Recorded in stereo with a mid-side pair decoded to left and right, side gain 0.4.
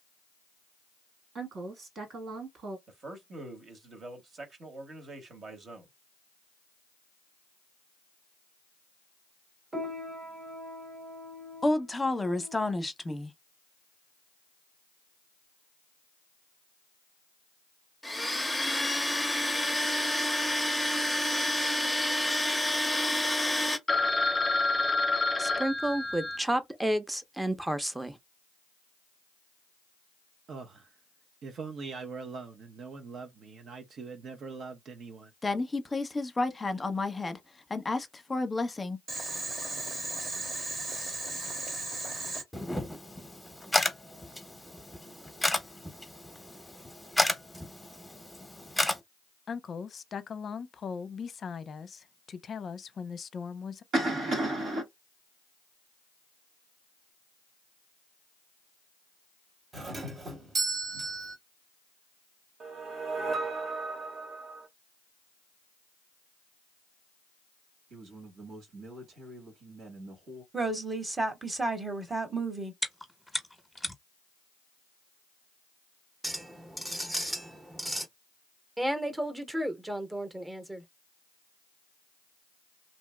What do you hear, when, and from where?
1.4 s a woman speaking: 65° right, 1.6 m
2.9 s a man speaking: 55° right, 1.2 m
9.7 s a piano: 40° right, 1.1 m
11.6 s a woman speaking: 10° left, 0.8 m
18.0 s a blender: straight ahead, 0.8 m
23.9 s a phone ringing: 20° left, 0.8 m
25.4 s a woman speaking: 15° right, 0.7 m
30.5 s a man speaking: 65° right, 0.6 m
35.4 s a woman speaking: 20° left, 0.8 m
39.1 s boiling: 55° right, 1.2 m
42.5 s a camera shutter: straight ahead, 0.9 m
49.5 s a woman speaking: 50° left, 0.6 m
53.9 s a cough: 70° right, 1.7 m
59.7 s a doorbell: 50° right, 1.2 m
62.6 s a whoosh: 55° right, 1.2 m
67.9 s a man speaking: 65° right, 1.5 m
70.5 s a woman speaking: 30° right, 1.1 m
72.8 s chewing: straight ahead, 1.0 m
76.2 s a clink: 15° right, 0.8 m
78.8 s a woman speaking: 20° right, 0.9 m